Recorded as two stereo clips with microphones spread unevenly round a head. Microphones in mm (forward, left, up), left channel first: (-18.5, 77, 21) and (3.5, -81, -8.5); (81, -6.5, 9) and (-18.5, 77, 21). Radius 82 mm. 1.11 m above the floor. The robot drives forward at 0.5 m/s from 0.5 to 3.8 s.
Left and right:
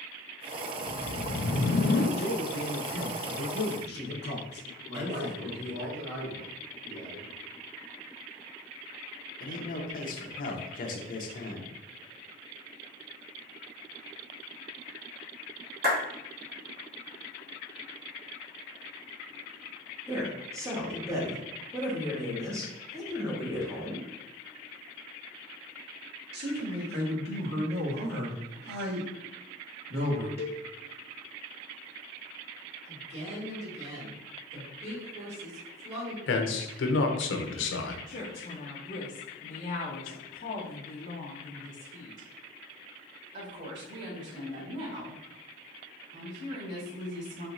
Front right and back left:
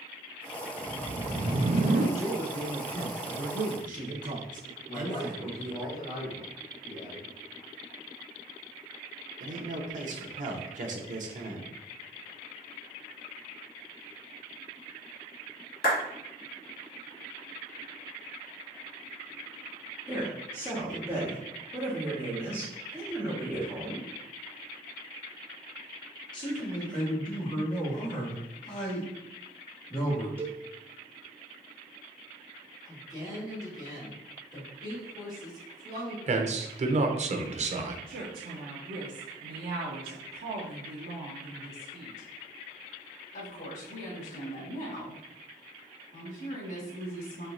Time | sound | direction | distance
0.8 | a whoosh | 55° left | 0.6 m
2.2 | a man speaking | 70° left | 0.9 m
4.9 | a man speaking | 80° right | 2.0 m
9.4 | a man speaking | 135° left | 0.9 m
15.8 | a clap | 50° right | 2 m
20.1 | a woman speaking | 150° right | 1.4 m
26.3 | a man speaking | 105° right | 1.5 m
30.4 | a cowbell | 70° left | 0.6 m
32.9 | a woman speaking | 130° right | 2 m
36.3 | a man speaking | 110° left | 0.7 m
38.1 | a woman speaking | 145° left | 0.7 m
43.3 | a woman speaking | 65° right | 1.9 m